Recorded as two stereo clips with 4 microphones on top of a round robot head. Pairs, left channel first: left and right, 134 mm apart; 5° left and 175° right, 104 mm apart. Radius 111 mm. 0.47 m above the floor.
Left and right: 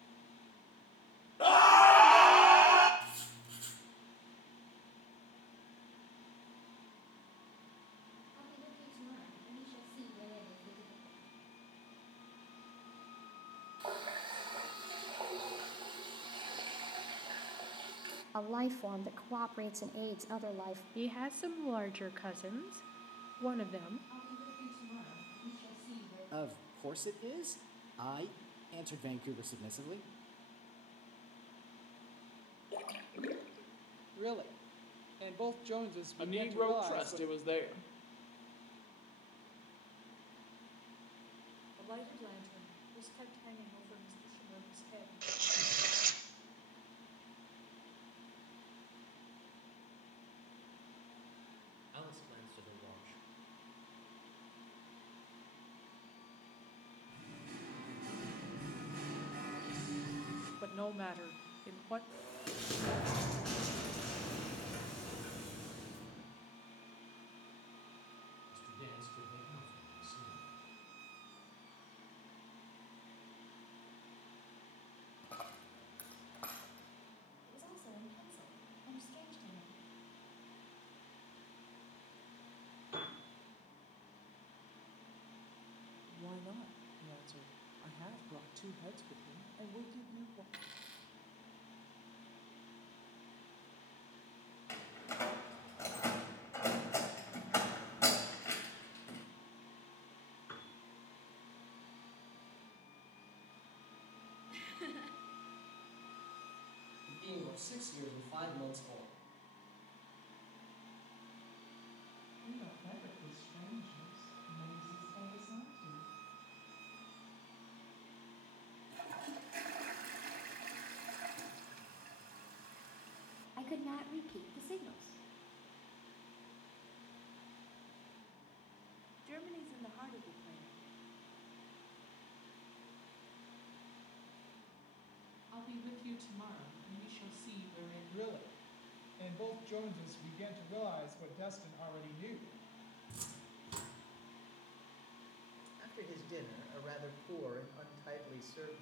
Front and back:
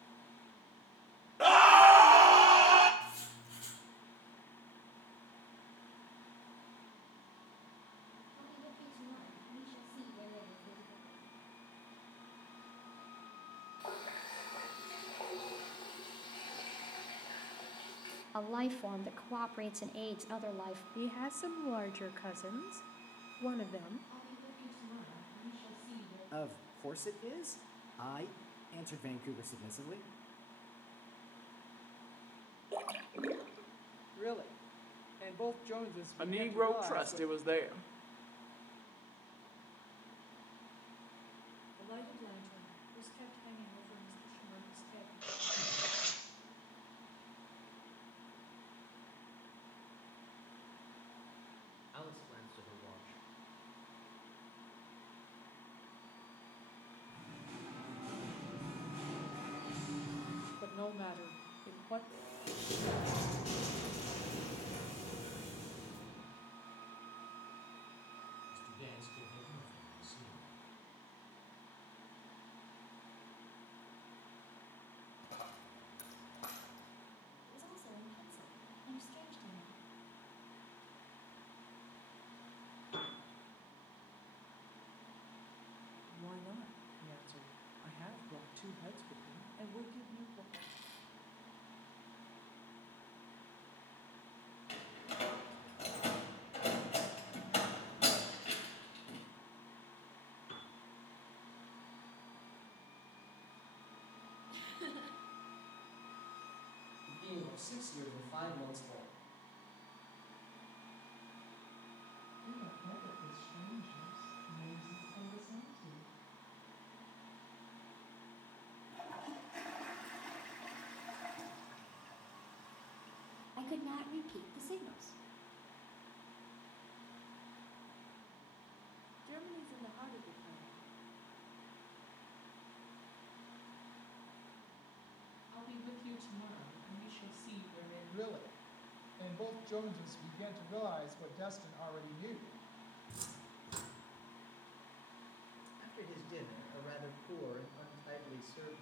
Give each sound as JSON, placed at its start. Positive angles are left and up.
{"t": 1.4, "sound": "a scream", "azimuth_deg": 100, "distance_m": 1.3}
{"t": 3.0, "sound": "writing", "azimuth_deg": -40, "distance_m": 5.5}
{"t": 8.3, "sound": "a woman speaking", "azimuth_deg": -15, "distance_m": 8.5}
{"t": 13.8, "sound": "a running tap", "azimuth_deg": -40, "distance_m": 1.1}
{"t": 18.3, "sound": "a woman speaking", "azimuth_deg": -100, "distance_m": 0.8}
{"t": 20.9, "sound": "a woman speaking", "azimuth_deg": -20, "distance_m": 0.7}
{"t": 24.1, "sound": "a woman speaking", "azimuth_deg": 25, "distance_m": 4.5}
{"t": 26.3, "sound": "a man speaking", "azimuth_deg": -55, "distance_m": 1.0}
{"t": 32.7, "sound": "a splash", "azimuth_deg": 115, "distance_m": 1.0}
{"t": 34.2, "sound": "a woman speaking", "azimuth_deg": -60, "distance_m": 1.0}
{"t": 36.2, "sound": "a woman speaking", "azimuth_deg": 120, "distance_m": 1.1}
{"t": 41.8, "sound": "a woman speaking", "azimuth_deg": -35, "distance_m": 2.5}
{"t": 45.2, "sound": "tearing paper", "azimuth_deg": -75, "distance_m": 1.2}
{"t": 51.9, "sound": "a man speaking", "azimuth_deg": -75, "distance_m": 2.5}
{"t": 57.1, "sound": "singing", "azimuth_deg": -105, "distance_m": 2.5}
{"t": 60.6, "sound": "a woman speaking", "azimuth_deg": 5, "distance_m": 1.1}
{"t": 62.1, "sound": "an explosion", "azimuth_deg": 5, "distance_m": 7.5}
{"t": 68.5, "sound": "a man speaking", "azimuth_deg": 30, "distance_m": 5.5}
{"t": 75.2, "sound": "a dropped coin", "azimuth_deg": 10, "distance_m": 3.5}
{"t": 77.5, "sound": "a woman speaking", "azimuth_deg": 35, "distance_m": 3.5}
{"t": 82.9, "sound": "a piano", "azimuth_deg": -15, "distance_m": 10.0}
{"t": 86.1, "sound": "a woman speaking", "azimuth_deg": -115, "distance_m": 1.3}
{"t": 90.5, "sound": "a dropped coin", "azimuth_deg": -10, "distance_m": 3.0}
{"t": 94.7, "sound": "a door slam", "azimuth_deg": 20, "distance_m": 2.5}
{"t": 100.5, "sound": "a piano", "azimuth_deg": 15, "distance_m": 2.0}
{"t": 104.5, "sound": "laughter", "azimuth_deg": -170, "distance_m": 1.5}
{"t": 107.1, "sound": "a man speaking", "azimuth_deg": -50, "distance_m": 4.5}
{"t": 112.4, "sound": "a woman speaking", "azimuth_deg": 25, "distance_m": 4.5}
{"t": 118.9, "sound": "a toilet flushing", "azimuth_deg": -80, "distance_m": 0.9}
{"t": 123.6, "sound": "a woman speaking", "azimuth_deg": 165, "distance_m": 1.5}
{"t": 129.3, "sound": "a woman speaking", "azimuth_deg": -170, "distance_m": 1.5}
{"t": 135.5, "sound": "a woman speaking", "azimuth_deg": -30, "distance_m": 5.5}
{"t": 138.1, "sound": "a woman speaking", "azimuth_deg": 55, "distance_m": 3.0}
{"t": 143.1, "sound": "a cupboard door", "azimuth_deg": -135, "distance_m": 2.0}
{"t": 145.8, "sound": "a man speaking", "azimuth_deg": -30, "distance_m": 3.0}